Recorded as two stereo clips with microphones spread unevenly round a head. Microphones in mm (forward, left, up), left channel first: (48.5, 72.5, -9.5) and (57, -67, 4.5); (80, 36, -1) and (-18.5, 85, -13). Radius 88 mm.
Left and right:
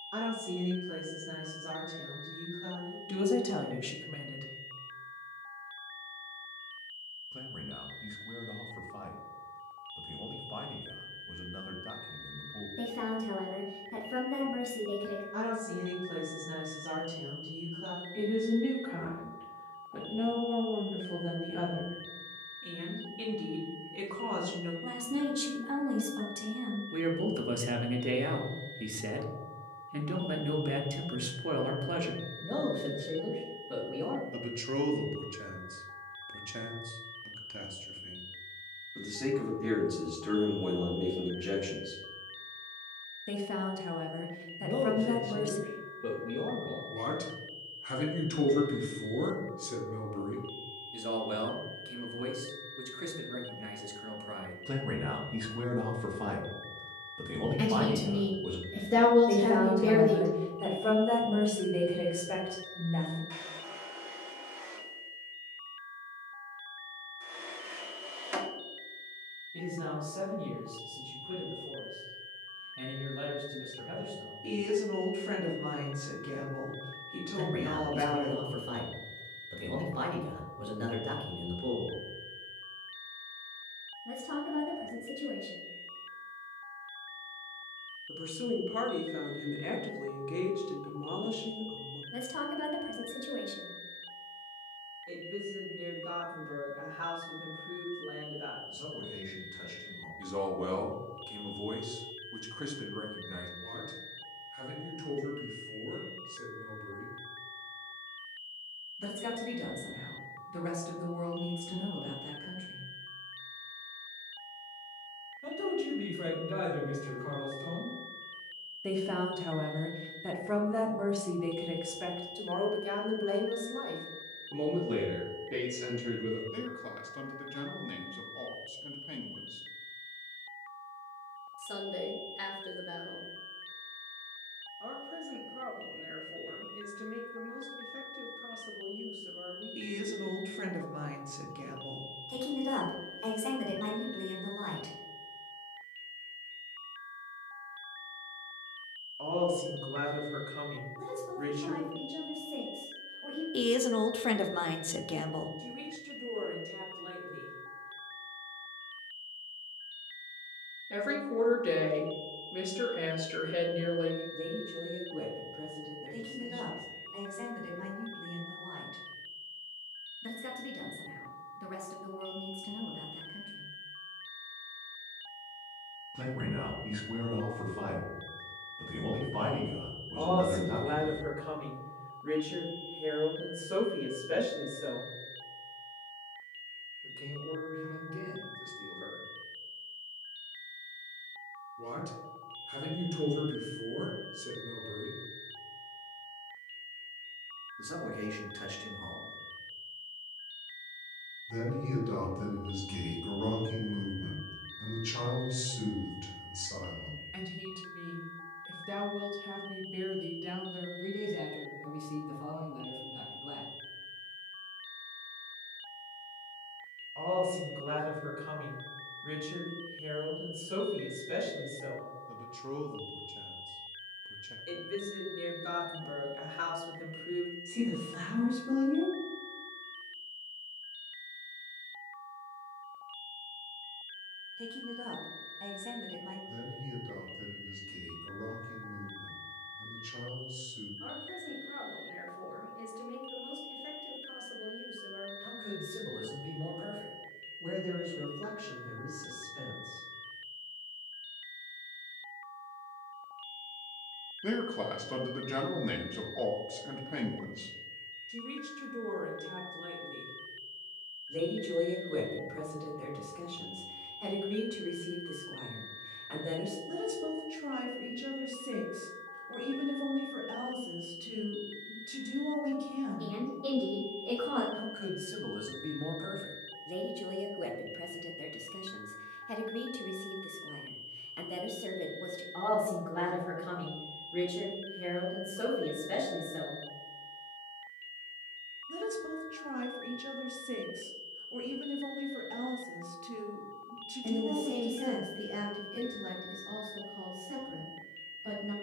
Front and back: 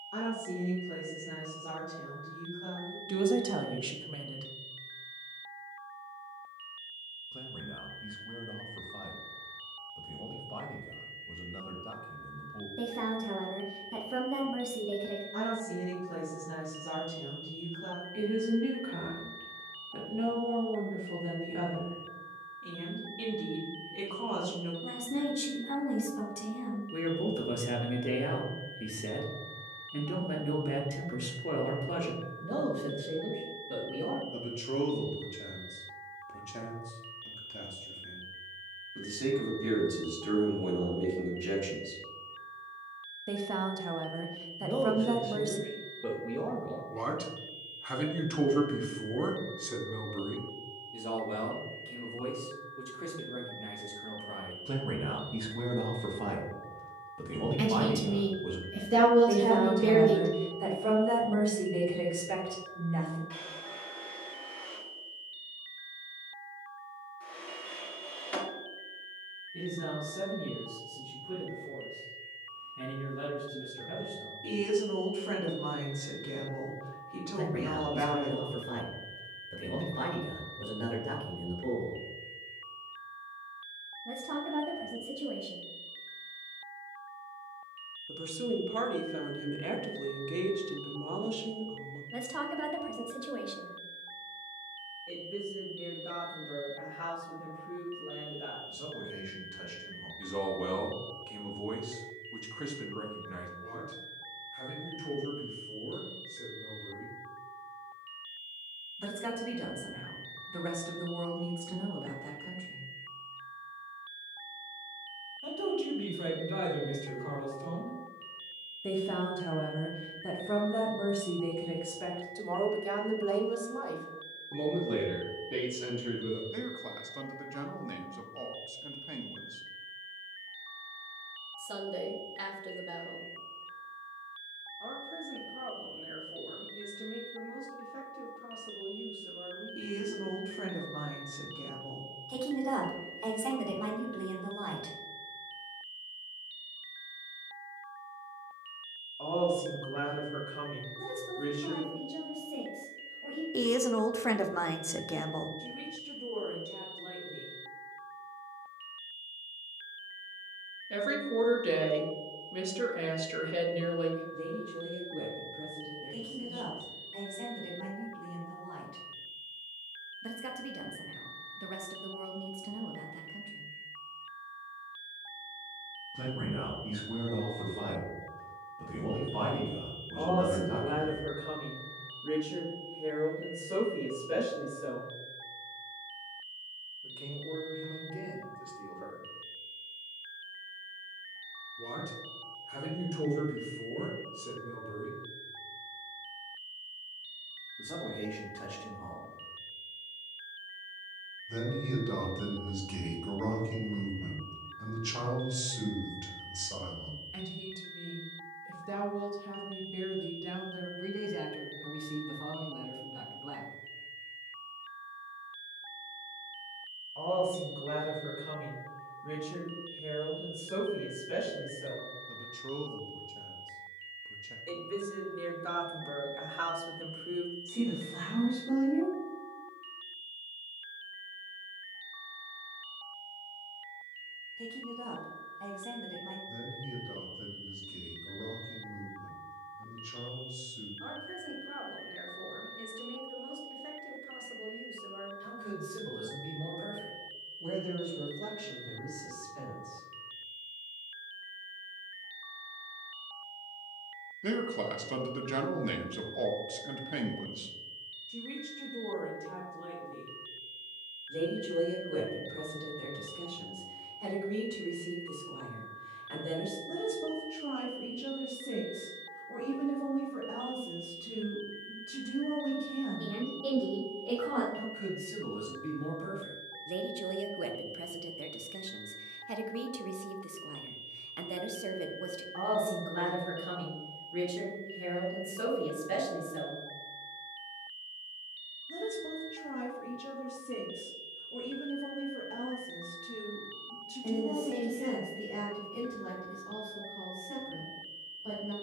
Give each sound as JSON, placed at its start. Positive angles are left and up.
{"t": 0.1, "sound": "a woman speaking", "azimuth_deg": -35, "distance_m": 0.6}
{"t": 3.1, "sound": "a woman speaking", "azimuth_deg": 125, "distance_m": 0.7}
{"t": 7.3, "sound": "a man speaking", "azimuth_deg": 30, "distance_m": 0.7}
{"t": 12.8, "sound": "a woman speaking", "azimuth_deg": 100, "distance_m": 0.8}
{"t": 15.3, "sound": "a woman speaking", "azimuth_deg": -60, "distance_m": 1.4}
{"t": 18.1, "sound": "a woman speaking", "azimuth_deg": 165, "distance_m": 0.9}
{"t": 22.6, "sound": "a woman speaking", "azimuth_deg": -135, "distance_m": 1.2}
{"t": 24.8, "sound": "a woman speaking", "azimuth_deg": -45, "distance_m": 1.1}
{"t": 26.9, "sound": "a man speaking", "azimuth_deg": -60, "distance_m": 0.7}
{"t": 32.4, "sound": "a man speaking", "azimuth_deg": -165, "distance_m": 1.0}
{"t": 34.3, "sound": "a man speaking", "azimuth_deg": -70, "distance_m": 0.6}
{"t": 39.0, "sound": "a man speaking", "azimuth_deg": -175, "distance_m": 1.1}
{"t": 43.3, "sound": "a woman speaking", "azimuth_deg": 100, "distance_m": 0.6}
{"t": 44.6, "sound": "a man speaking", "azimuth_deg": 55, "distance_m": 0.6}
{"t": 46.9, "sound": "a man speaking", "azimuth_deg": 70, "distance_m": 1.4}
{"t": 50.9, "sound": "a man speaking", "azimuth_deg": -85, "distance_m": 0.8}
{"t": 54.6, "sound": "a man speaking", "azimuth_deg": -145, "distance_m": 0.7}
{"t": 57.6, "sound": "a woman speaking", "azimuth_deg": 165, "distance_m": 0.9}
{"t": 59.3, "sound": "a woman speaking", "azimuth_deg": 160, "distance_m": 1.8}
{"t": 63.3, "sound": "a drawer", "azimuth_deg": -65, "distance_m": 0.8}
{"t": 69.5, "sound": "a man speaking", "azimuth_deg": -60, "distance_m": 1.3}
{"t": 74.4, "sound": "a woman speaking", "azimuth_deg": 120, "distance_m": 1.6}
{"t": 77.3, "sound": "a man speaking", "azimuth_deg": -70, "distance_m": 1.2}
{"t": 84.0, "sound": "a woman speaking", "azimuth_deg": 120, "distance_m": 0.8}
{"t": 88.1, "sound": "a woman speaking", "azimuth_deg": 135, "distance_m": 0.8}
{"t": 92.1, "sound": "a woman speaking", "azimuth_deg": 70, "distance_m": 1.0}
{"t": 95.1, "sound": "a woman speaking", "azimuth_deg": -110, "distance_m": 2.0}
{"t": 98.7, "sound": "a man speaking", "azimuth_deg": 130, "distance_m": 2.0}
{"t": 100.2, "sound": "a man speaking", "azimuth_deg": -115, "distance_m": 0.6}
{"t": 103.6, "sound": "a man speaking", "azimuth_deg": -65, "distance_m": 1.2}
{"t": 109.0, "sound": "a woman speaking", "azimuth_deg": 80, "distance_m": 1.9}
{"t": 115.4, "sound": "a man speaking", "azimuth_deg": 145, "distance_m": 1.9}
{"t": 118.8, "sound": "a woman speaking", "azimuth_deg": -30, "distance_m": 0.6}
{"t": 122.3, "sound": "a woman speaking", "azimuth_deg": 100, "distance_m": 1.3}
{"t": 124.5, "sound": "a man speaking", "azimuth_deg": -145, "distance_m": 0.6}
{"t": 126.5, "sound": "a man speaking", "azimuth_deg": 95, "distance_m": 0.6}
{"t": 131.6, "sound": "a woman speaking", "azimuth_deg": 115, "distance_m": 1.2}
{"t": 134.8, "sound": "a woman speaking", "azimuth_deg": -140, "distance_m": 0.8}
{"t": 139.8, "sound": "a woman speaking", "azimuth_deg": -85, "distance_m": 0.7}
{"t": 142.3, "sound": "a woman speaking", "azimuth_deg": 105, "distance_m": 1.6}
{"t": 149.2, "sound": "a woman speaking", "azimuth_deg": -90, "distance_m": 1.1}
{"t": 151.0, "sound": "a woman speaking", "azimuth_deg": -165, "distance_m": 1.5}
{"t": 153.5, "sound": "a woman speaking", "azimuth_deg": 40, "distance_m": 0.5}
{"t": 155.6, "sound": "a woman speaking", "azimuth_deg": -125, "distance_m": 1.2}
{"t": 160.9, "sound": "a woman speaking", "azimuth_deg": 135, "distance_m": 1.1}
{"t": 164.3, "sound": "a woman speaking", "azimuth_deg": -160, "distance_m": 0.6}
{"t": 166.1, "sound": "a woman speaking", "azimuth_deg": 180, "distance_m": 1.8}
{"t": 170.2, "sound": "a woman speaking", "azimuth_deg": 130, "distance_m": 0.5}
{"t": 176.1, "sound": "a man speaking", "azimuth_deg": -140, "distance_m": 1.2}
{"t": 180.2, "sound": "a woman speaking", "azimuth_deg": -135, "distance_m": 1.6}
{"t": 187.0, "sound": "a man speaking", "azimuth_deg": 115, "distance_m": 1.6}
{"t": 191.8, "sound": "a man speaking", "azimuth_deg": -60, "distance_m": 1.7}
{"t": 197.8, "sound": "a man speaking", "azimuth_deg": -105, "distance_m": 0.8}
{"t": 201.5, "sound": "a man speaking", "azimuth_deg": 95, "distance_m": 1.9}
{"t": 207.3, "sound": "a woman speaking", "azimuth_deg": -150, "distance_m": 0.7}
{"t": 211.0, "sound": "a man speaking", "azimuth_deg": 75, "distance_m": 1.6}
{"t": 217.2, "sound": "a woman speaking", "azimuth_deg": -75, "distance_m": 2.0}
{"t": 222.3, "sound": "a man speaking", "azimuth_deg": -140, "distance_m": 0.5}
{"t": 224.7, "sound": "a woman speaking", "azimuth_deg": 80, "distance_m": 1.1}
{"t": 227.7, "sound": "a woman speaking", "azimuth_deg": -130, "distance_m": 1.6}
{"t": 234.6, "sound": "a woman speaking", "azimuth_deg": -140, "distance_m": 0.8}
{"t": 236.5, "sound": "a man speaking", "azimuth_deg": -90, "distance_m": 1.9}
{"t": 241.0, "sound": "a woman speaking", "azimuth_deg": 110, "distance_m": 1.6}
{"t": 245.4, "sound": "a man speaking", "azimuth_deg": 160, "distance_m": 2.0}
{"t": 247.6, "sound": "a man speaking", "azimuth_deg": 145, "distance_m": 1.6}
{"t": 254.4, "sound": "a man speaking", "azimuth_deg": 170, "distance_m": 0.6}
{"t": 258.3, "sound": "a woman speaking", "azimuth_deg": -130, "distance_m": 0.9}
{"t": 261.3, "sound": "a woman speaking", "azimuth_deg": -170, "distance_m": 1.6}
{"t": 266.9, "sound": "a woman speaking", "azimuth_deg": -90, "distance_m": 1.3}
{"t": 273.2, "sound": "a woman speaking", "azimuth_deg": -130, "distance_m": 1.4}
{"t": 274.7, "sound": "a man speaking", "azimuth_deg": -30, "distance_m": 0.8}
{"t": 276.9, "sound": "a woman speaking", "azimuth_deg": 150, "distance_m": 0.5}
{"t": 282.5, "sound": "a woman speaking", "azimuth_deg": 175, "distance_m": 1.5}
{"t": 288.9, "sound": "a woman speaking", "azimuth_deg": -60, "distance_m": 0.9}
{"t": 294.2, "sound": "a woman speaking", "azimuth_deg": -105, "distance_m": 1.8}